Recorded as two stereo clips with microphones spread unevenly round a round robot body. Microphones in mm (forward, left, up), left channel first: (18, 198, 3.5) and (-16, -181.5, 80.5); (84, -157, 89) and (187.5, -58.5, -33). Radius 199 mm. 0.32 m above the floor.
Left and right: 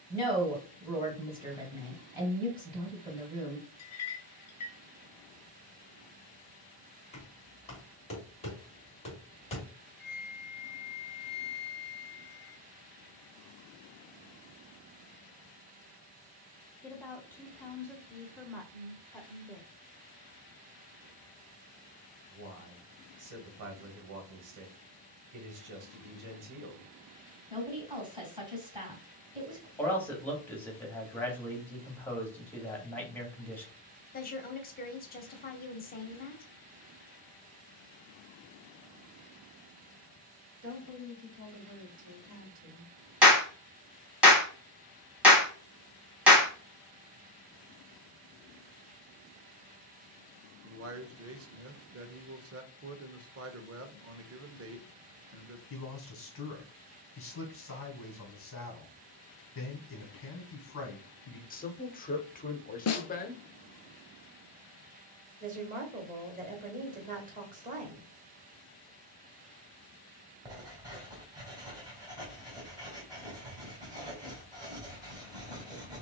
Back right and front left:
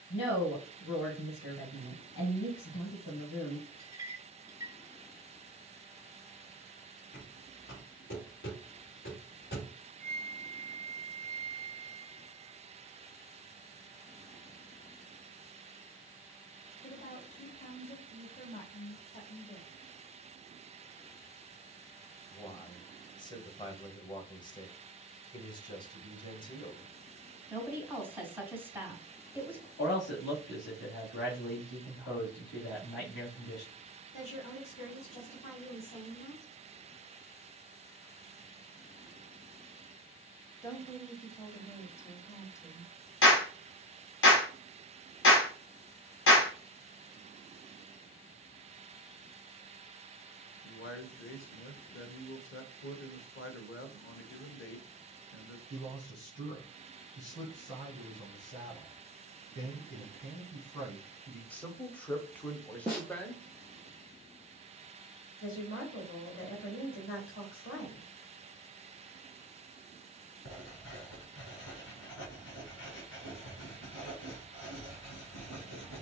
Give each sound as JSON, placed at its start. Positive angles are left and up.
{"t": 0.1, "sound": "a woman speaking", "azimuth_deg": 180, "distance_m": 3.5}
{"t": 3.8, "sound": "a clink", "azimuth_deg": 55, "distance_m": 1.1}
{"t": 7.1, "sound": "knocking", "azimuth_deg": 155, "distance_m": 2.5}
{"t": 10.0, "sound": "a flute", "azimuth_deg": 60, "distance_m": 1.1}
{"t": 16.8, "sound": "a woman speaking", "azimuth_deg": 120, "distance_m": 1.4}
{"t": 22.3, "sound": "a man speaking", "azimuth_deg": -50, "distance_m": 2.0}
{"t": 27.5, "sound": "a woman speaking", "azimuth_deg": -15, "distance_m": 3.0}
{"t": 29.8, "sound": "a man speaking", "azimuth_deg": 160, "distance_m": 2.0}
{"t": 34.1, "sound": "a woman speaking", "azimuth_deg": 140, "distance_m": 1.4}
{"t": 40.6, "sound": "a woman speaking", "azimuth_deg": -35, "distance_m": 2.5}
{"t": 43.2, "sound": "a clap", "azimuth_deg": 175, "distance_m": 2.0}
{"t": 50.6, "sound": "a man speaking", "azimuth_deg": -140, "distance_m": 1.0}
{"t": 55.7, "sound": "a man speaking", "azimuth_deg": 130, "distance_m": 2.0}
{"t": 61.5, "sound": "a man speaking", "azimuth_deg": 60, "distance_m": 1.1}
{"t": 62.9, "sound": "a snare drum", "azimuth_deg": 140, "distance_m": 1.0}
{"t": 65.4, "sound": "a woman speaking", "azimuth_deg": -170, "distance_m": 2.0}
{"t": 70.5, "sound": "writing", "azimuth_deg": 180, "distance_m": 2.0}